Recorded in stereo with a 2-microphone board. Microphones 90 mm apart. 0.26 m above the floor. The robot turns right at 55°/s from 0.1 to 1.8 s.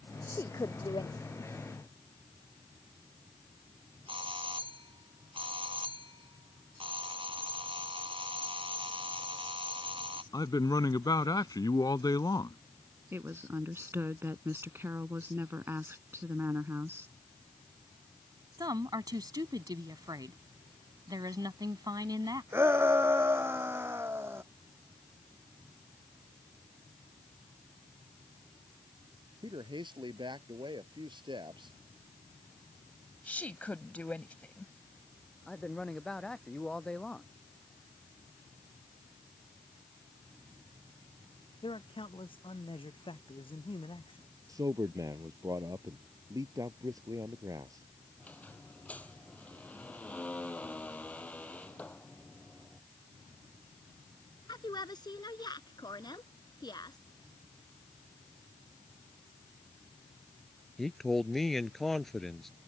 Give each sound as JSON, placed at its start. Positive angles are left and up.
{"t": 0.2, "sound": "a woman speaking", "azimuth_deg": 20}
{"t": 4.1, "sound": "a doorbell", "side_deg": -75}
{"t": 10.3, "sound": "a man speaking", "side_deg": 50}
{"t": 13.1, "sound": "a woman speaking", "side_deg": -25}
{"t": 18.6, "sound": "a woman speaking", "side_deg": -50}
{"t": 22.5, "sound": "a shout", "side_deg": -25}
{"t": 29.4, "sound": "a man speaking", "side_deg": -65}
{"t": 33.3, "sound": "a woman speaking", "side_deg": 15}
{"t": 35.5, "sound": "a man speaking", "side_deg": 10}
{"t": 41.6, "sound": "a man speaking", "side_deg": 80}
{"t": 44.5, "sound": "a man speaking", "side_deg": -40}
{"t": 48.2, "sound": "a squeak", "side_deg": 20}
{"t": 54.5, "sound": "a woman speaking", "side_deg": 55}
{"t": 60.8, "sound": "a man speaking", "side_deg": 0}